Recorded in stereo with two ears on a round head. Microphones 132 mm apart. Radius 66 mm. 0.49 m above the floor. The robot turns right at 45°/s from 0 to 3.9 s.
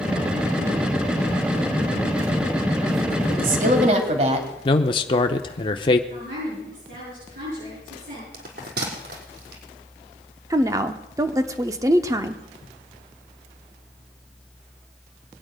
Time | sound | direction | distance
3.3 | a woman speaking | 70° right (ahead or behind) | 2 m
4.7 | a man speaking | 35° left (ahead or behind) | 0.8 m
6.1 | a woman speaking | 65° right (ahead or behind) | 8.5 m
8.3 | a bell | 70° right (ahead or behind) | 3.5 m
10.5 | a woman speaking | 20° right (ahead or behind) | 0.9 m